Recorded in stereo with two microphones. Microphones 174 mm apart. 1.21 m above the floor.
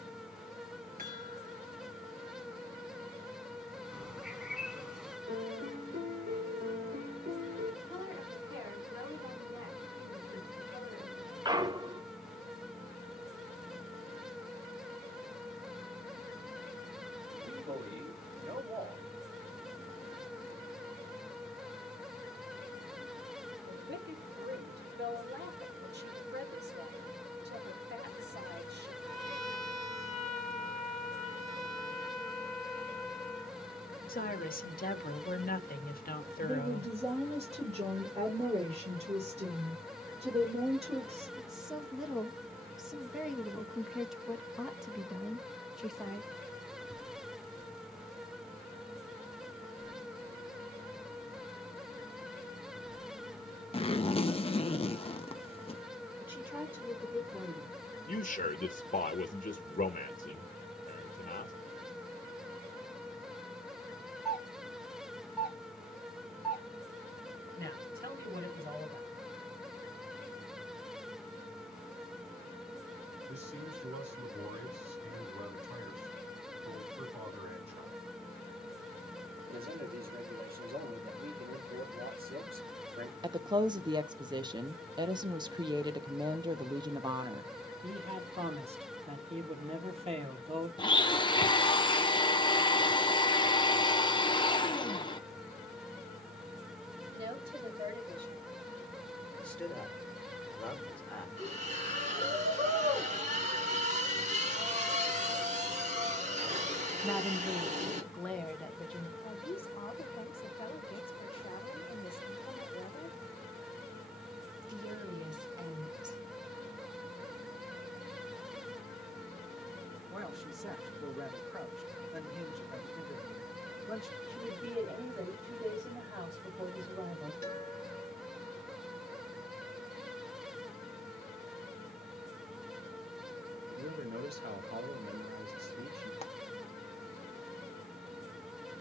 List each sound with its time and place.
1.0 s a chime: 50° right (ahead or behind), 2.5 m
3.9 s a bird: 5° right (ahead or behind), 3 m
5.3 s a piano: 60° right (ahead or behind), 3.5 m
7.8 s a woman speaking: 25° right (ahead or behind), 7 m
11.4 s a clunk: 25° right (ahead or behind), 0.5 m
17.3 s a man speaking: 35° right (ahead or behind), 7 m
23.6 s a woman speaking: 75° right (ahead or behind), 2 m
29.0 s a trumpet: centre (ahead or behind), 2.5 m
34.1 s a woman speaking: 55° left (ahead or behind), 1.6 m
36.4 s a woman speaking: 40° right (ahead or behind), 3.5 m
41.4 s a woman speaking: 5° right (ahead or behind), 1.8 m
46.8 s a child speaking: 35° right (ahead or behind), 7.5 m
53.7 s a zipper: 35° left (ahead or behind), 0.8 m
56.2 s a woman speaking: 10° right (ahead or behind), 1.2 m
58.1 s a man speaking: 55° left (ahead or behind), 0.9 m
64.2 s a doorbell: 5° right (ahead or behind), 2.5 m
67.6 s a woman speaking: 60° right (ahead or behind), 5 m
73.3 s a man speaking: 40° right (ahead or behind), 7.5 m
79.5 s a man speaking: 60° right (ahead or behind), 3 m
83.2 s a woman speaking: 25° right (ahead or behind), 0.9 m
87.8 s a man speaking: 35° right (ahead or behind), 1.4 m
90.8 s a blender: 25° left (ahead or behind), 0.8 m
97.1 s a woman speaking: 30° right (ahead or behind), 7 m
99.4 s a man speaking: 5° left (ahead or behind), 2 m
101.4 s a splash: 45° right (ahead or behind), 3 m
107.0 s a woman speaking: 5° left (ahead or behind), 1.6 m
109.2 s a woman speaking: 30° left (ahead or behind), 1.0 m
114.6 s a woman speaking: 25° right (ahead or behind), 1.9 m
120.1 s a man speaking: centre (ahead or behind), 1.7 m
124.3 s a woman speaking: 20° right (ahead or behind), 4.5 m
127.4 s a guitar: 55° right (ahead or behind), 3.5 m
133.7 s a man speaking: 70° right (ahead or behind), 1.3 m
136.2 s frying: 35° left (ahead or behind), 1.4 m